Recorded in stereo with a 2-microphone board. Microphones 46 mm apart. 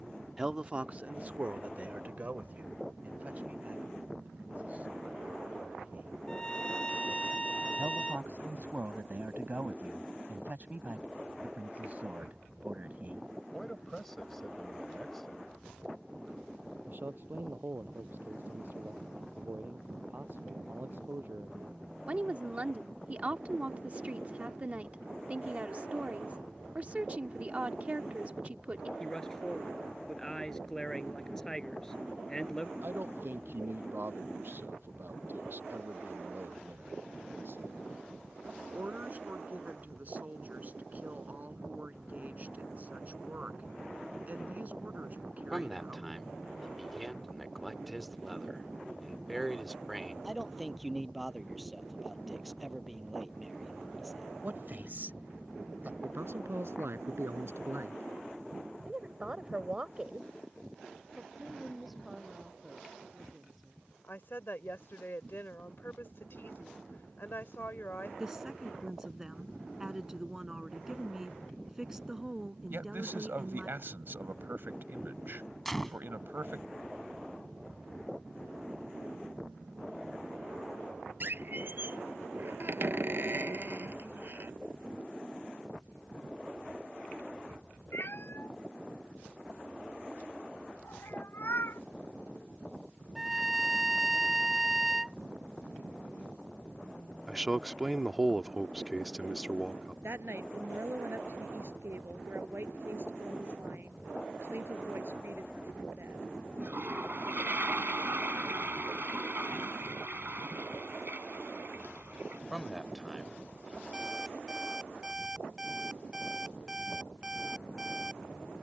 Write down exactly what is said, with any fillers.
Tell the fox and the squirrel that they are to go with you, and fetch me Agnes, the princess, from her cave. Tell the fox and the squirrel that they are to go with you, and fetch me back the prince's sword, ordered he. Quite oppressive, said the man next. I shall explain the whole, interposed Mister West, avoiding, if possible, all exposure. When he was in London, he often walked the streets half the night, thinking out his stories, or searching for the odd characters which he put in. He rushed forward, with eyes glaring like a tiger's, and delivered. I don't think you need bother yourself about this other than know what orders were given to the soldiers to kill all who were engaged in such work, and these orders were carried From that out. time, he began to neglect his leather, and buried his brain. I don't think you need bother yourself about Dick's ever being late, Mary, he said. What face? You thought Saint Paul's life would be almost a blank. I never thought of her walking. Miss Carlyle first. I said that yesterday at dinner on purpose to tease you, and I saw your eye. This second glimpse of them, added to the one already given me, fixed the whole indelibly. Yet this is of the essence of a perfect image, for in a perfect... I shall explain the whole of Hope's case to Mister Walcott. That night, when Marlowe went up to the east gable, where a white-faced girl was lying, a plaintive voice greeted her and said, From that time,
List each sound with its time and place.
0.4 s a man speaking: 15° right (ahead or behind); by 6.2 s 35° right (ahead or behind)
6.3 s a trumpet: 20° left (ahead or behind)
7.8 s a man speaking: 35° right (ahead or behind)
13.5 s a man speaking: 10° left (ahead or behind)
16.8 s a man speaking: 45° right (ahead or behind)
22.1 s a woman speaking: 30° right (ahead or behind)
29.0 s a man speaking: 15° left (ahead or behind)
32.8 s a man speaking: 50° right (ahead or behind)
38.7 s a woman speaking: 35° right (ahead or behind)
45.5 s a man speaking: centre (ahead or behind)
50.2 s a man speaking: centre (ahead or behind)
54.4 s a man speaking: 45° right (ahead or behind)
56.0 s a man speaking: 65° right (ahead or behind)
58.9 s a woman speaking: 20° right (ahead or behind)
61.3 s a woman speaking: centre (ahead or behind)
64.0 s a woman speaking: 55° left (ahead or behind)
68.2 s a woman speaking: 10° right (ahead or behind)
72.7 s a man speaking: 50° right (ahead or behind)
75.7 s a gunshot: 5° left (ahead or behind)
81.2 s a squeak: 50° right (ahead or behind)
87.9 s a cat meowing: 60° left (ahead or behind)
93.2 s a trumpet: 5° right (ahead or behind)
97.3 s a man speaking: 15° right (ahead or behind)
100.0 s a woman speaking: 55° right (ahead or behind)
106.6 s a toilet flushing: 45° right (ahead or behind)
112.5 s a man speaking: centre (ahead or behind)
113.9 s an alarm clock: 15° right (ahead or behind)